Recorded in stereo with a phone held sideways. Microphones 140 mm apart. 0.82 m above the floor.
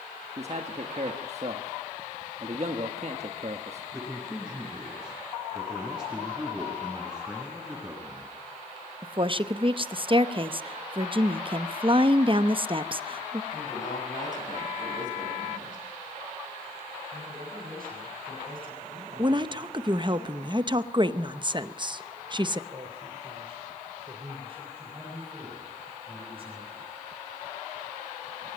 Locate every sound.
0.4 s a man speaking: 50° right (ahead or behind), 1.3 m
3.9 s a man speaking: 15° right (ahead or behind), 8.5 m
9.0 s a woman speaking: 35° right (ahead or behind), 0.8 m
13.5 s a woman speaking: 60° left (ahead or behind), 7 m
17.1 s a man speaking: 70° right (ahead or behind), 7.5 m
19.2 s a woman speaking: 30° right (ahead or behind), 0.8 m
22.7 s a man speaking: 40° right (ahead or behind), 3 m
24.8 s a man speaking: 35° right (ahead or behind), 8.5 m